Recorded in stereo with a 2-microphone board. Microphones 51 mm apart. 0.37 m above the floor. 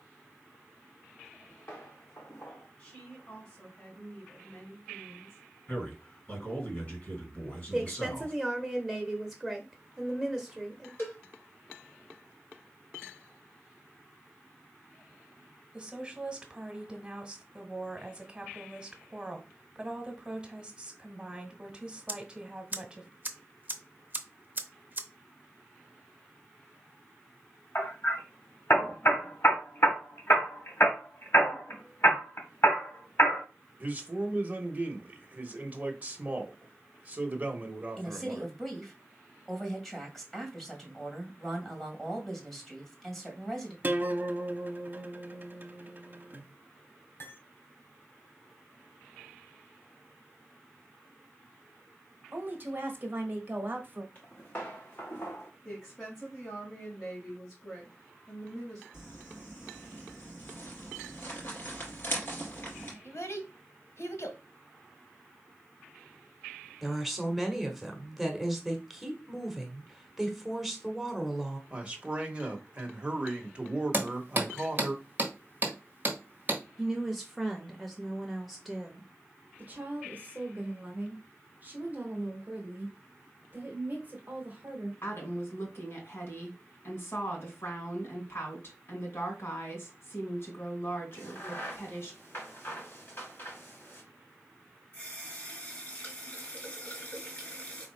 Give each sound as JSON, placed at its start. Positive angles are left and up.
{"t": 1.2, "sound": "footsteps", "side_deg": 40, "distance_m": 2.0}
{"t": 2.8, "sound": "a woman speaking", "side_deg": 20, "distance_m": 2.5}
{"t": 5.7, "sound": "a man speaking", "side_deg": 30, "distance_m": 3.5}
{"t": 7.7, "sound": "a woman speaking", "side_deg": -10, "distance_m": 1.0}
{"t": 11.0, "sound": "a cowbell", "side_deg": 50, "distance_m": 3.0}
{"t": 15.7, "sound": "a woman speaking", "side_deg": -20, "distance_m": 1.2}
{"t": 22.1, "sound": "ticking", "side_deg": -35, "distance_m": 0.7}
{"t": 27.8, "sound": "hammering", "side_deg": 50, "distance_m": 1.6}
{"t": 33.8, "sound": "a man speaking", "side_deg": -35, "distance_m": 1.2}
{"t": 38.0, "sound": "a woman speaking", "side_deg": 5, "distance_m": 2.0}
{"t": 43.8, "sound": "a guitar", "side_deg": -40, "distance_m": 0.5}
{"t": 47.2, "sound": "cutlery clinking", "side_deg": 50, "distance_m": 1.4}
{"t": 52.3, "sound": "a woman speaking", "side_deg": -40, "distance_m": 1.4}
{"t": 54.1, "sound": "footsteps", "side_deg": 35, "distance_m": 2.0}
{"t": 55.6, "sound": "a woman speaking", "side_deg": 25, "distance_m": 2.0}
{"t": 58.9, "sound": "crumpling", "side_deg": 45, "distance_m": 2.5}
{"t": 63.0, "sound": "a child speaking", "side_deg": 65, "distance_m": 1.0}
{"t": 66.8, "sound": "a woman speaking", "side_deg": 0, "distance_m": 1.3}
{"t": 71.7, "sound": "a man speaking", "side_deg": -25, "distance_m": 1.2}
{"t": 73.9, "sound": "hammering", "side_deg": -35, "distance_m": 1.5}
{"t": 76.8, "sound": "a woman speaking", "side_deg": 0, "distance_m": 0.9}
{"t": 79.6, "sound": "a woman speaking", "side_deg": -35, "distance_m": 1.3}
{"t": 85.0, "sound": "a woman speaking", "side_deg": 50, "distance_m": 2.5}
{"t": 91.1, "sound": "a crack", "side_deg": 45, "distance_m": 2.0}
{"t": 94.9, "sound": "a running tap", "side_deg": 30, "distance_m": 3.5}